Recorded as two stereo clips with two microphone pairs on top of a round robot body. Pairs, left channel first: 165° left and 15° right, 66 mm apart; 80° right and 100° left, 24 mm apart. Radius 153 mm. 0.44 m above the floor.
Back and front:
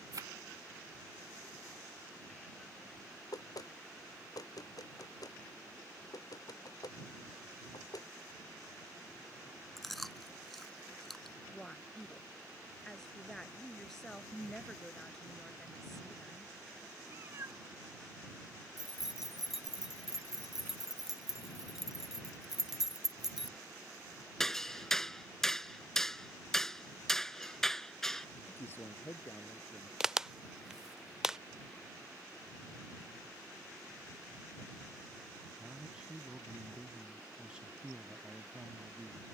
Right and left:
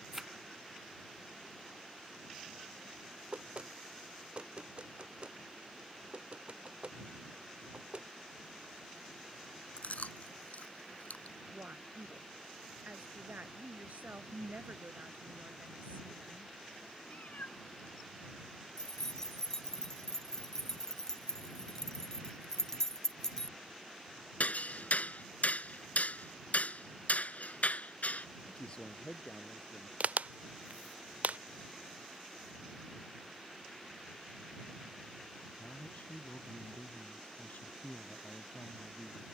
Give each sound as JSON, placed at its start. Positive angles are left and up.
{"t": 0.1, "sound": "a thud", "azimuth_deg": 20}
{"t": 3.3, "sound": "knocking", "azimuth_deg": 140}
{"t": 9.8, "sound": "chewing", "azimuth_deg": -110}
{"t": 11.5, "sound": "a woman speaking", "azimuth_deg": 80}
{"t": 17.1, "sound": "a cat meowing", "azimuth_deg": -75}
{"t": 18.8, "sound": "keys jangling", "azimuth_deg": -75}
{"t": 24.4, "sound": "hammering", "azimuth_deg": -115}
{"t": 28.5, "sound": "a man speaking", "azimuth_deg": -135}
{"t": 30.0, "sound": "a crack", "azimuth_deg": 65}
{"t": 35.6, "sound": "a man speaking", "azimuth_deg": -95}